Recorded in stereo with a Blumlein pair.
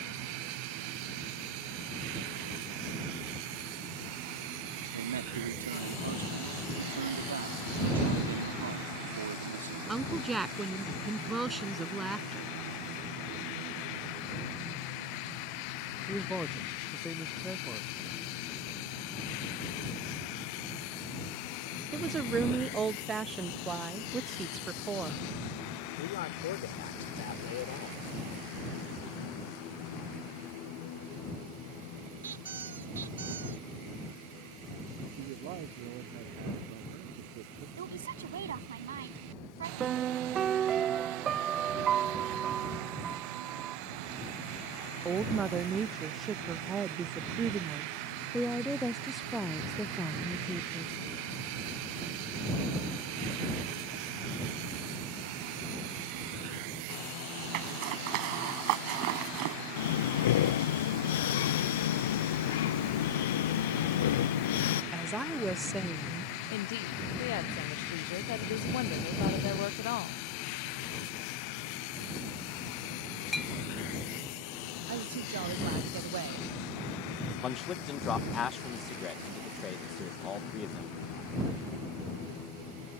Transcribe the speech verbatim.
Uncle Jack went into convulsions of laughter. Here's Barton, the famous pet park. It was a roomy, old-fashioned fly with seats for four. We aren't organized that way at all. If you would like, you always have to have it'll be such a weight off my mind. Old Mother Nature shook her head disapprovingly. The writer thus describes the following creatures. As I was saying, indeed, we had so much leisure that it is wonder they thought of their work at all. I was too jolly glad to get away. Von Schlichten dropped ash from his cigarette into the tray that served all three of them.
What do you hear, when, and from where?
4.9 s a man speaking: 70° right
9.9 s a woman speaking: 10° right
16.1 s a man speaking: 5° left
21.9 s a woman speaking: 20° right
26.0 s a man speaking: 55° left
32.2 s a squeak: 65° right
35.2 s a man speaking: 50° right
37.8 s a woman speaking: 65° right
39.8 s a piano: 25° right
45.0 s a woman speaking: 20° right
48.3 s a woman speaking: straight ahead
57.5 s a zipper: 45° right
59.8 s breathing: 60° left
64.9 s a woman speaking: 5° right
66.5 s a woman speaking: 55° left
73.3 s a clink: 5° left
74.9 s a woman speaking: 60° right
77.4 s a man speaking: 25° left